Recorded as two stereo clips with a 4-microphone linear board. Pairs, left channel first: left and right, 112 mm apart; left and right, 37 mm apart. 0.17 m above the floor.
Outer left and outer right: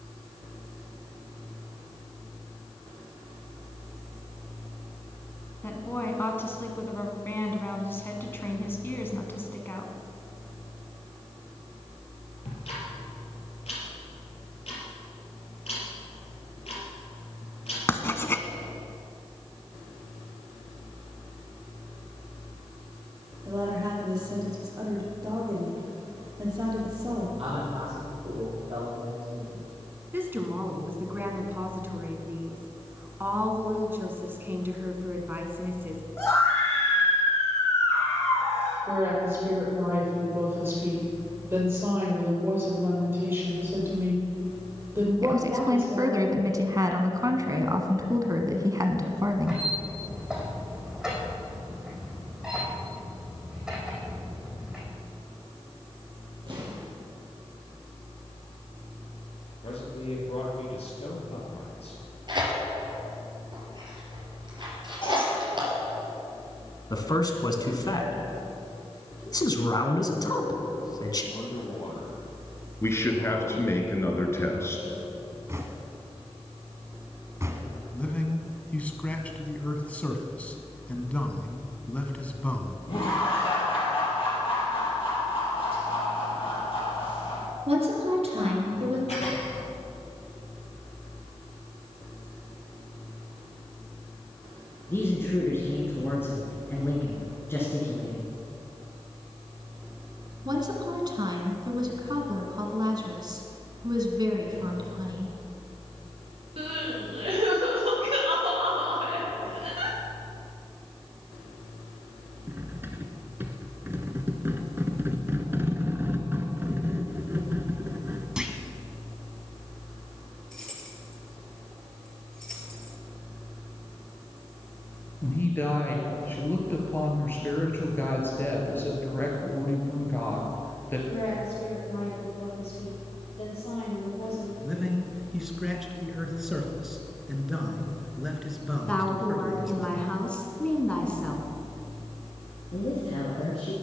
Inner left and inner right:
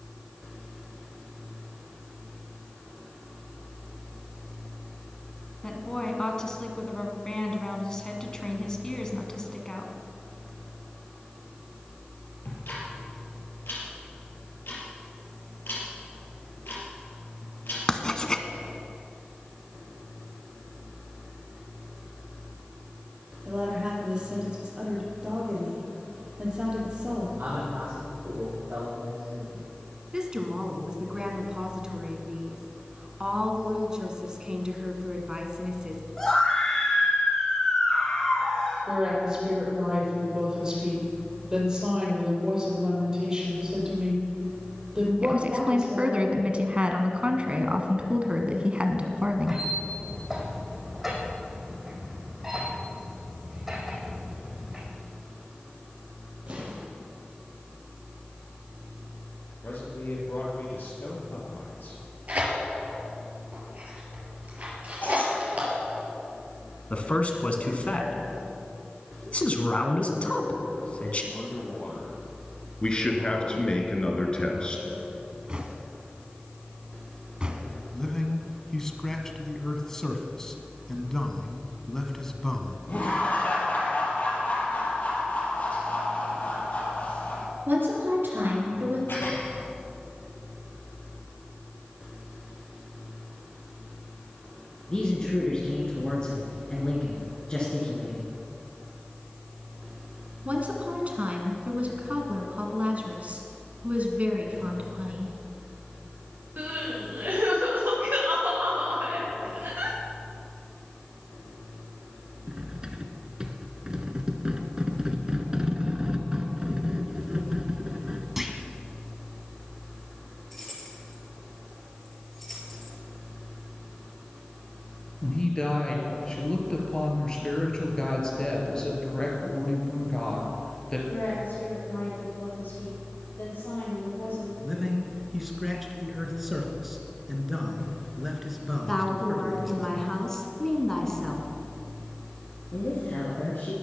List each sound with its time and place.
5.6 s a woman speaking: 20° left (ahead or behind), 1.6 m
12.4 s ticking: 70° left (ahead or behind), 4 m
17.9 s writing: 20° left (ahead or behind), 0.9 m
23.4 s a woman speaking: 35° right (ahead or behind), 4.5 m
27.4 s a man speaking: 70° right (ahead or behind), 5.5 m
30.1 s a woman speaking: 20° right (ahead or behind), 1.7 m
36.2 s a scream: 20° left (ahead or behind), 2.5 m
38.9 s a woman speaking: 20° right (ahead or behind), 5 m
45.2 s a woman speaking: 35° right (ahead or behind), 1.2 m
49.5 s a squeak: 10° right (ahead or behind), 4.5 m
56.5 s an explosion: 45° right (ahead or behind), 5 m
59.6 s a man speaking: 70° left (ahead or behind), 4 m
62.3 s tearing paper: 45° right (ahead or behind), 4.5 m
65.0 s a squeak: 50° left (ahead or behind), 2.5 m
66.9 s a man speaking: 35° left (ahead or behind), 1.6 m
71.3 s a man speaking: 60° left (ahead or behind), 4 m
72.8 s a man speaking: 25° left (ahead or behind), 2 m
75.5 s knocking: 25° right (ahead or behind), 1.2 m
77.9 s a man speaking: 15° left (ahead or behind), 1.2 m
82.9 s laughter: 55° left (ahead or behind), 6 m
87.7 s a woman speaking: 65° right (ahead or behind), 4 m
89.1 s dishes clattering: 75° left (ahead or behind), 3.5 m
94.9 s a man speaking: 20° left (ahead or behind), 2 m
100.5 s a woman speaking: 40° right (ahead or behind), 1.8 m
106.6 s crying: 60° right (ahead or behind), 5.5 m
112.5 s cutlery clinking: 20° right (ahead or behind), 1.1 m
118.4 s a clunk: 5° right (ahead or behind), 1.2 m
120.5 s keys jangling: 5° left (ahead or behind), 3 m
125.2 s a woman speaking: 20° left (ahead or behind), 3 m
131.1 s a woman speaking: 70° left (ahead or behind), 5 m
134.6 s a man speaking: centre (ahead or behind), 2.5 m
138.9 s a woman speaking: 10° left (ahead or behind), 2 m
142.7 s a woman speaking: 70° left (ahead or behind), 3 m